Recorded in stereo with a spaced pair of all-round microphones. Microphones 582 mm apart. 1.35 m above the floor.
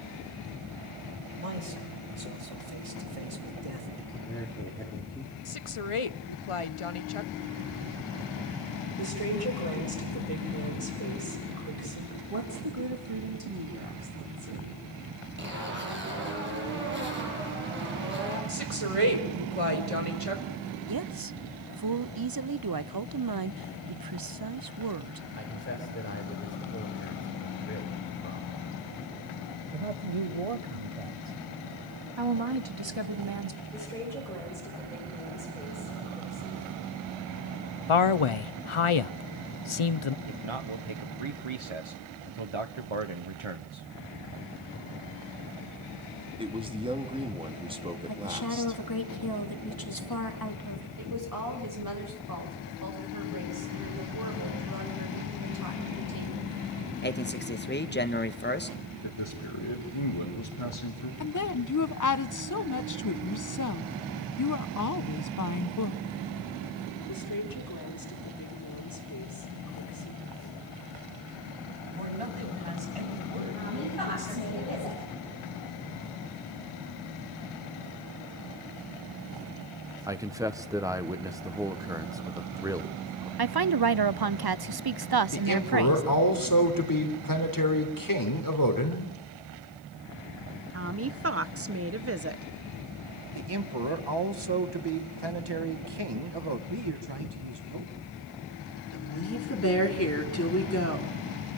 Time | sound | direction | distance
1.4 | a man speaking | 85° right | 4.5 m
4.1 | a man speaking | 5° left (ahead or behind) | 4 m
5.5 | a woman speaking | 65° left (ahead or behind) | 0.8 m
9.0 | a woman speaking | 90° right | 6 m
12.3 | a woman speaking | 75° right (ahead or behind) | 3 m
15.4 | a zipper | 20° right (ahead or behind) | 8.5 m
18.5 | a woman speaking | 75° right (ahead or behind) | 4.5 m
20.9 | a woman speaking | 40° right (ahead or behind) | 0.6 m
25.4 | a man speaking | 20° left (ahead or behind) | 6.5 m
29.7 | a man speaking | 75° right (ahead or behind) | 0.9 m
32.2 | a woman speaking | 50° right (ahead or behind) | 2 m
33.7 | a woman speaking | 5° left (ahead or behind) | 6.5 m
37.9 | a man speaking | 65° left (ahead or behind) | 0.7 m
40.2 | a man speaking | 60° right (ahead or behind) | 0.9 m
46.4 | a man speaking | 10° right (ahead or behind) | 2.0 m
48.1 | a woman speaking | 40° left (ahead or behind) | 2.5 m
51.0 | a woman speaking | 35° right (ahead or behind) | 6.5 m
57.0 | a man speaking | 20° left (ahead or behind) | 1.2 m
59.0 | a man speaking | 45° left (ahead or behind) | 3.5 m
61.2 | a woman speaking | 35° left (ahead or behind) | 0.6 m
67.1 | a woman speaking | 40° left (ahead or behind) | 4.5 m
72.0 | a man speaking | 75° right (ahead or behind) | 8.5 m
73.5 | a woman speaking | 50° right (ahead or behind) | 7.5 m
80.1 | a man speaking | 5° right (ahead or behind) | 1.1 m
83.4 | a woman speaking | 45° right (ahead or behind) | 0.5 m
85.3 | a man speaking | 35° left (ahead or behind) | 3.5 m
90.7 | a woman speaking | 25° right (ahead or behind) | 0.6 m
93.3 | a man speaking | 50° right (ahead or behind) | 1.1 m
96.7 | a man speaking | 50° right (ahead or behind) | 1.4 m
98.9 | a woman speaking | 25° left (ahead or behind) | 3.5 m